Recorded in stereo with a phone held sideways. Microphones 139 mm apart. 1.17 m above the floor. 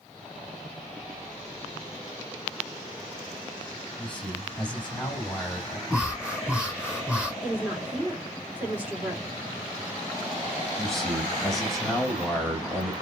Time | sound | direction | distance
4.0 | a man speaking | 5° left (ahead or behind) | 3 m
5.9 | breathing | 5° right (ahead or behind) | 3 m
7.4 | a woman speaking | 10° right (ahead or behind) | 3 m
10.8 | a man speaking | centre (ahead or behind) | 2.5 m